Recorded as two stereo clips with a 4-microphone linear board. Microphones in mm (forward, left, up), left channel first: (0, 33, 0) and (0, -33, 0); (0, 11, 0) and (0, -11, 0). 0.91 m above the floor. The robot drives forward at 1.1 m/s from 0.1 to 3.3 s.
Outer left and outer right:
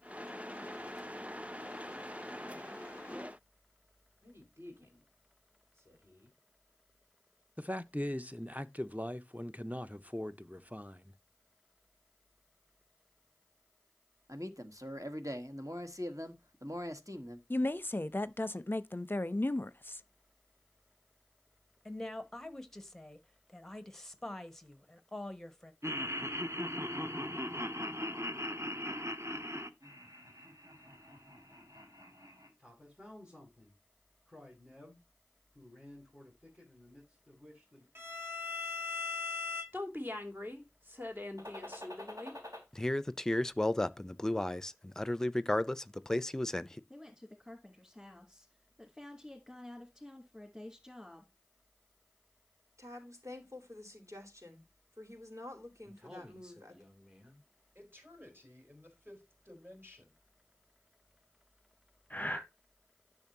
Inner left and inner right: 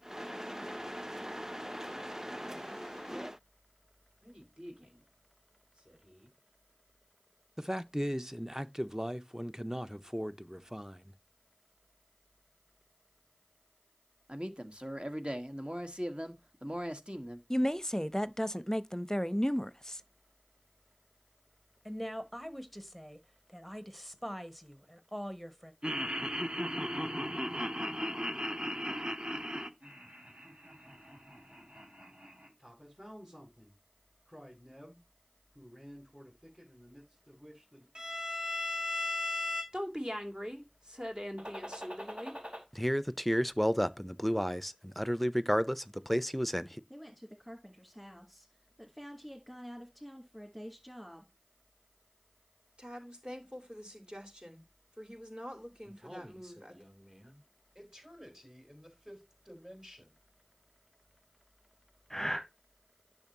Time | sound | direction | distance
4.2 | a man speaking | 40° right (ahead or behind) | 5.5 m
7.6 | a man speaking | 25° right (ahead or behind) | 0.6 m
14.3 | a man speaking | 60° right (ahead or behind) | 1.4 m
17.5 | a woman speaking | 35° left (ahead or behind) | 0.7 m
21.9 | a woman speaking | 5° left (ahead or behind) | 1.4 m
25.8 | laughter | 50° right (ahead or behind) | 1.1 m
29.8 | laughter | 70° right (ahead or behind) | 6 m
32.6 | a man speaking | 25° right (ahead or behind) | 7 m
38.0 | a violin | 40° right (ahead or behind) | 2.5 m
39.7 | a woman speaking | 35° right (ahead or behind) | 3 m
41.4 | a gunshot | 70° right (ahead or behind) | 4 m
42.7 | a man speaking | 10° left (ahead or behind) | 0.5 m
46.9 | a woman speaking | 10° right (ahead or behind) | 2.5 m
52.8 | a woman speaking | 55° right (ahead or behind) | 3.5 m
55.8 | a man speaking | 15° right (ahead or behind) | 2.5 m
57.8 | a woman speaking | 40° right (ahead or behind) | 3.5 m
62.1 | breathing | 25° left (ahead or behind) | 2 m